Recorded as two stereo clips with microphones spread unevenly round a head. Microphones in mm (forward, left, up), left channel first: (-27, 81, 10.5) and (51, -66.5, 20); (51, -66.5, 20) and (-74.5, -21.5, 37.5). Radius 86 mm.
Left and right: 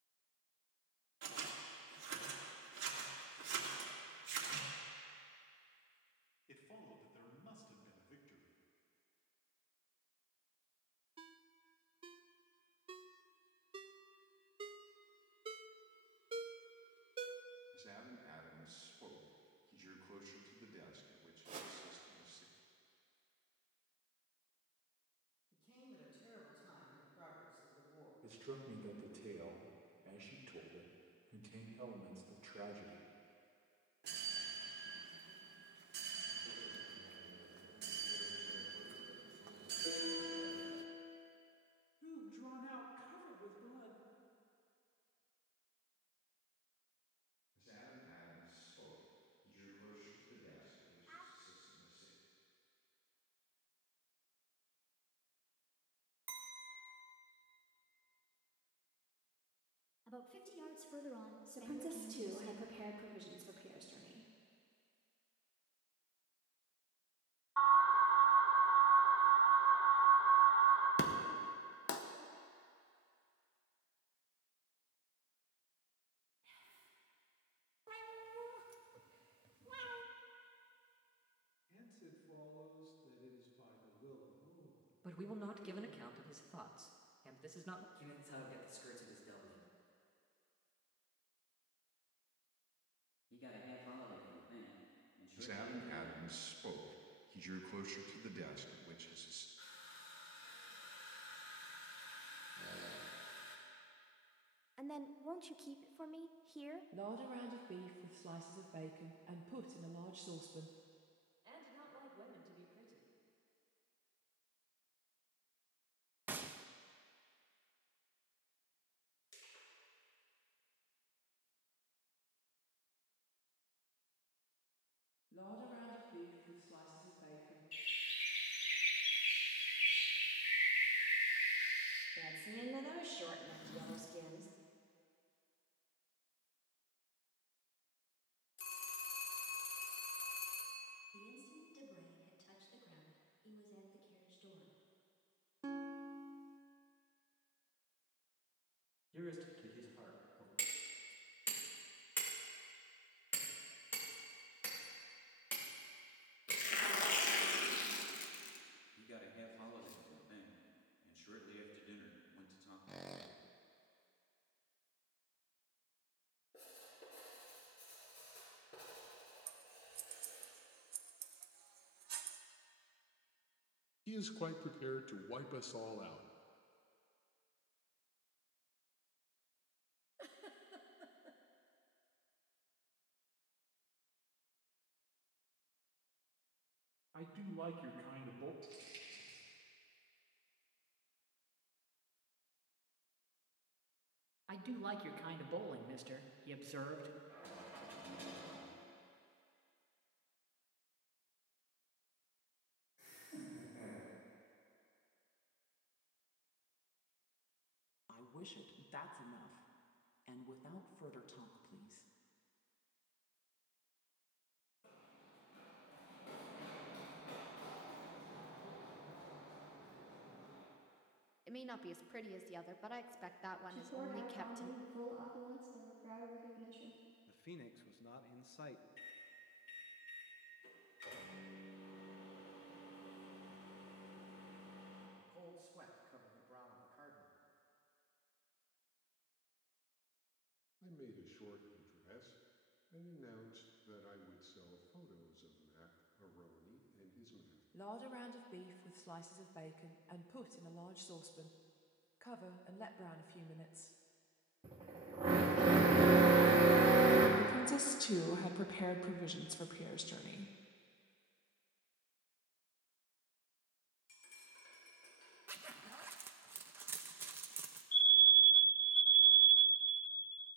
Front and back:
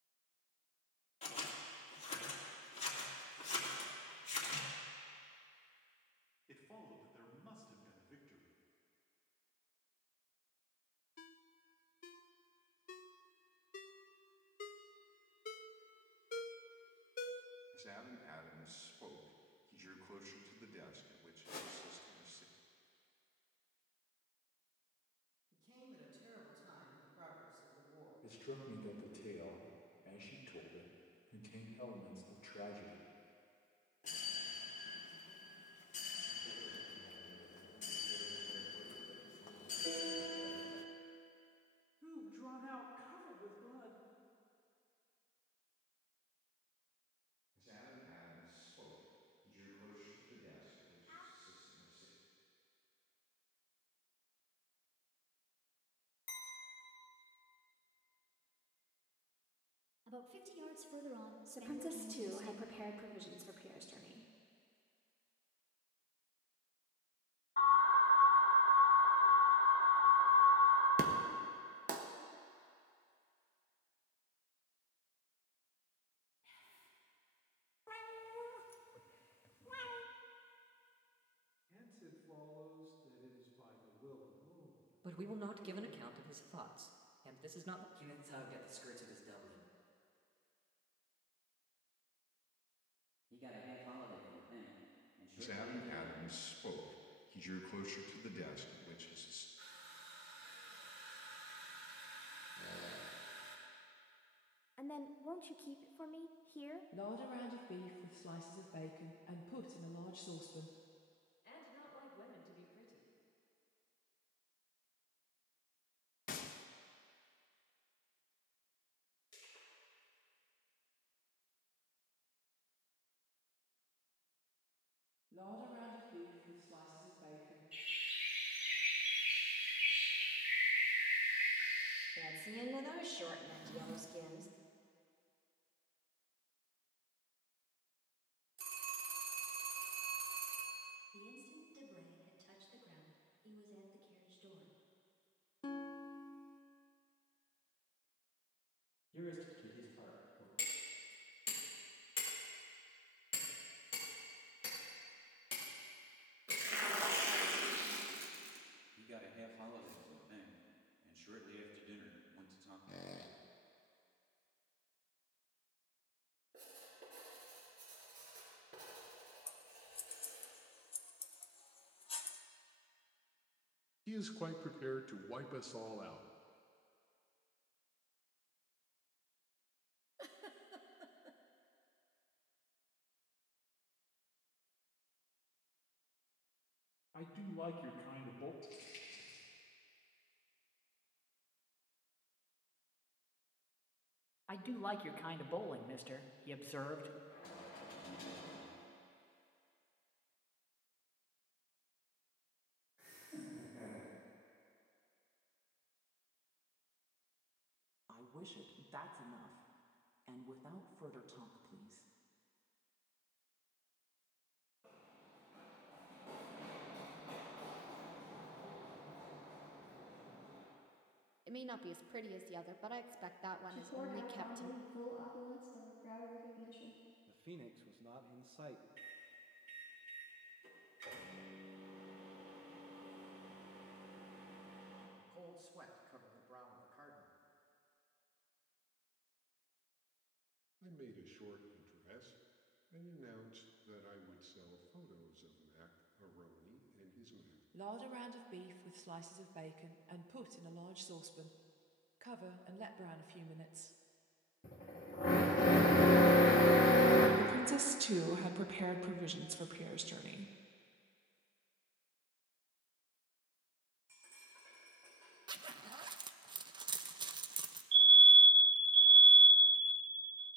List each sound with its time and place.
1.2 s scissors: 50° right, 2.5 m
6.5 s a man speaking: 70° left, 2 m
11.2 s a ringtone: straight ahead, 0.5 m
17.7 s a man speaking: 130° right, 1.9 m
21.4 s a whoosh: 15° right, 2 m
25.5 s a man speaking: straight behind, 5.5 m
28.2 s a man speaking: 15° right, 3.5 m
34.0 s a bell: 40° right, 0.9 m
39.8 s a piano: 145° left, 2 m
42.0 s a woman speaking: 75° left, 3 m
47.5 s a man speaking: 120° left, 4.5 m
51.1 s a child speaking: 30° left, 2 m
56.3 s a clink: 15° left, 2.5 m
60.1 s a woman speaking: 160° right, 1.7 m
61.5 s a woman speaking: 130° right, 2 m
67.6 s an alarm: 25° left, 6 m
71.0 s an explosion: 125° left, 0.9 m
76.4 s whispering: 15° right, 3.5 m
77.9 s a cat meowing: 95° right, 0.9 m
81.7 s a man speaking: 80° left, 3 m
85.0 s a man speaking: 150° right, 1.2 m
88.0 s a man speaking: 140° left, 3 m
93.3 s a man speaking: 105° left, 1.8 m
95.4 s a man speaking: 25° right, 1.3 m
99.6 s crushing: 140° left, 2 m
102.6 s a squeak: 10° right, 4 m
104.8 s a woman speaking: 30° left, 0.5 m
106.9 s a woman speaking: 15° right, 0.8 m
111.4 s a woman speaking: straight ahead, 3.5 m
116.3 s a gunshot: 20° left, 0.5 m
119.3 s crushing: 50° left, 4.5 m
125.3 s a woman speaking: 110° left, 1.7 m
127.7 s a bird: 75° left, 3 m
132.2 s a woman speaking: 135° right, 1.9 m
133.5 s a drawer: 140° left, 0.7 m
138.6 s a phone ringing: 145° left, 1.8 m
141.1 s a woman speaking: 145° left, 4.5 m
145.6 s a guitar: 5° left, 0.6 m
149.1 s a man speaking: 25° left, 5.5 m
150.6 s hammering: 40° left, 3 m
156.5 s tearing paper: 85° left, 1.1 m
159.0 s a man speaking: 135° left, 2.5 m
162.9 s a squeak: 30° left, 0.7 m
166.5 s writing: 175° left, 5.5 m
169.5 s scissors: 50° right, 0.8 m
174.1 s a man speaking: 70° left, 0.7 m
180.2 s a giggle: 135° right, 1.0 m
187.1 s a man speaking: 40° right, 1.2 m
188.6 s crumpling: straight ahead, 5 m
194.5 s a man speaking: 95° right, 1.1 m
197.3 s knocking: 15° left, 3.5 m
203.0 s laughter: 75° left, 5.5 m
208.1 s a woman speaking: 85° left, 1.0 m
214.8 s running footsteps: 75° left, 4 m; by 220.6 s 100° left, 10.5 m
221.5 s a woman speaking: 160° right, 0.6 m
223.7 s a woman speaking: 15° right, 2 m
227.3 s a man speaking: 105° left, 0.7 m
229.0 s a microwave: 150° left, 3 m
235.2 s a man speaking: 140° right, 1.4 m
240.8 s a man speaking: 170° right, 1.3 m
247.7 s a woman speaking: 165° right, 0.9 m
254.6 s a drill: straight ahead, 2 m
257.4 s a woman speaking: 160° left, 0.9 m
264.1 s cutlery clinking: 85° left, 4 m
265.5 s a zipper: 140° right, 0.6 m
267.9 s a fire alarm: 170° right, 1.6 m